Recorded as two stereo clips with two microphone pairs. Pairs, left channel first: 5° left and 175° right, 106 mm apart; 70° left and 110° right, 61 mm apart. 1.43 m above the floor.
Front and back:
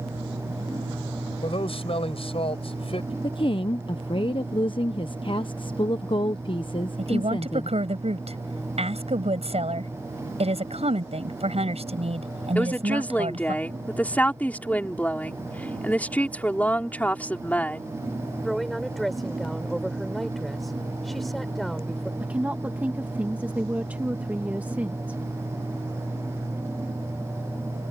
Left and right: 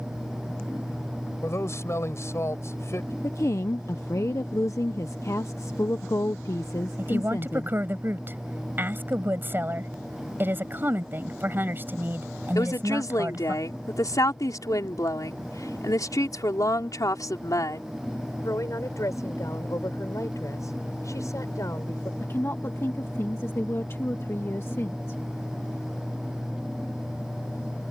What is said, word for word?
Well, those smelling salts fit. The king, afraid of losing his casks full of gold pieces, If you want to procure the root, ask a wood seller. It is a common thing for hunters to need. It was a drizzling day, with a southeast wind blowing, and the streets were long troughs of mud. Throwing on a dressing gown over her nightdress, she sat down before... I cannot but think of things as they were two or three years since.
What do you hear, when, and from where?
1.4 s a man speaking: 30° left
3.2 s a woman speaking: 40° left
7.0 s a woman speaking: 165° right
12.6 s a woman speaking: 80° left
18.4 s a woman speaking: 95° left
22.2 s a woman speaking: 110° left